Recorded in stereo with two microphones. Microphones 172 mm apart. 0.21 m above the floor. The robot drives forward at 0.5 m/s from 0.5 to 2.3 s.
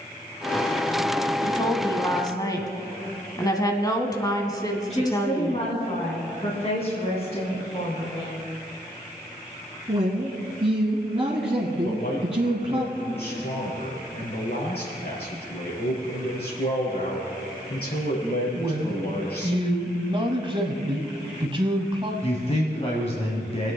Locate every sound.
1.4 s a woman speaking: 25° left (ahead or behind), 1.4 m; by 5.6 s 20° left (ahead or behind), 1.6 m
4.9 s a woman speaking: 35° left (ahead or behind), 2 m
9.9 s a man speaking: 35° right (ahead or behind), 2.0 m
11.8 s a man speaking: 70° left (ahead or behind), 5 m
18.6 s a man speaking: 30° right (ahead or behind), 1.5 m
22.2 s a man speaking: 40° left (ahead or behind), 1.7 m